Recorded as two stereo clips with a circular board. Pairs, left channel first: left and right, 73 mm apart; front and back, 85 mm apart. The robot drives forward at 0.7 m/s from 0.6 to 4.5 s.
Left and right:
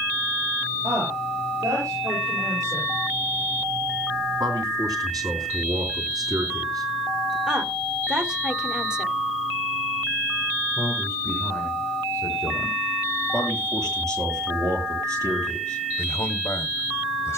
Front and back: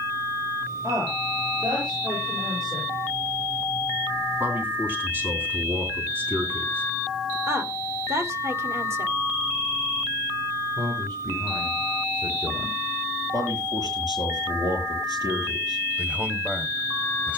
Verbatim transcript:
Ah, that I can answer. Bobby forced himself to walk up the staircase. Ah, that I can answer. Father's behind, said John. Bobby forced himself to walk up the staircase. They hung back. The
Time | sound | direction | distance
0.8 | a woman speaking | 130° right | 7.5 m
4.4 | a man speaking | 115° right | 4 m
7.5 | a woman speaking | 160° right | 1.4 m
10.8 | a man speaking | 150° left | 4 m
13.3 | a man speaking | 135° right | 9 m
16.0 | a man speaking | 115° left | 1.2 m